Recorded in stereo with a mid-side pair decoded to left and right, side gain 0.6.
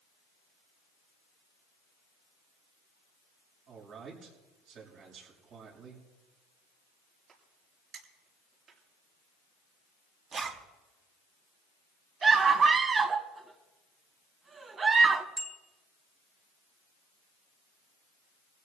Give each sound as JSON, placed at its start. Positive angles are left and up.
{"t": 3.7, "sound": "a man speaking", "azimuth_deg": -50, "distance_m": 7.0}
{"t": 7.3, "sound": "a crack", "azimuth_deg": -50, "distance_m": 7.5}
{"t": 10.3, "sound": "a zipper", "azimuth_deg": -40, "distance_m": 3.5}
{"t": 12.2, "sound": "a scream", "azimuth_deg": -35, "distance_m": 2.5}
{"t": 15.4, "sound": "a bicycle bell", "azimuth_deg": 0, "distance_m": 2.5}